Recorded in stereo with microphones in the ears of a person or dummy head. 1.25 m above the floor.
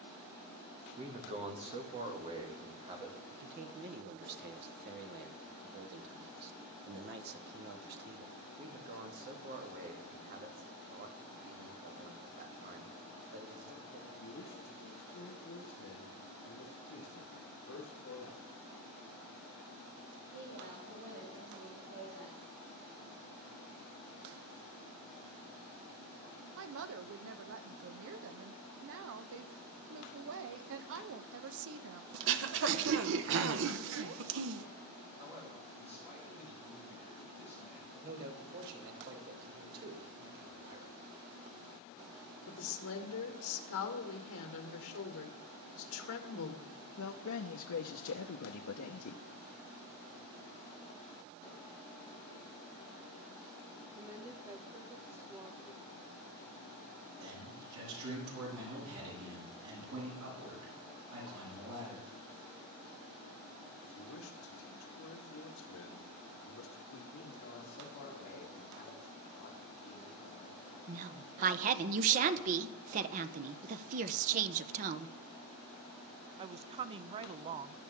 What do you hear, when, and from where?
1.0 s a man speaking: 35° right (ahead or behind), 1.5 m; by 3.1 s 30° right (ahead or behind), 3.5 m
3.3 s a man speaking: 55° right (ahead or behind), 0.9 m
8.6 s a man speaking: 45° right (ahead or behind), 2.5 m
14.1 s a man speaking: 75° left (ahead or behind), 4.5 m
20.3 s a woman speaking: 55° right (ahead or behind), 7 m
26.6 s a woman speaking: 70° right (ahead or behind), 0.8 m
32.1 s throat clearing: 65° right (ahead or behind), 0.9 m
35.2 s a man speaking: 15° right (ahead or behind), 6 m
37.9 s a man speaking: 50° right (ahead or behind), 2.5 m
42.5 s a woman speaking: 75° left (ahead or behind), 2 m
47.0 s a man speaking: 70° left (ahead or behind), 0.9 m
53.9 s a woman speaking: 20° right (ahead or behind), 1.6 m
57.2 s a man speaking: 85° right, 8.5 m
63.8 s a man speaking: 70° left (ahead or behind), 2.5 m
67.1 s a man speaking: 55° left (ahead or behind), 3 m
70.9 s a woman speaking: 45° right (ahead or behind), 0.6 m
76.4 s a woman speaking: 30° right (ahead or behind), 0.6 m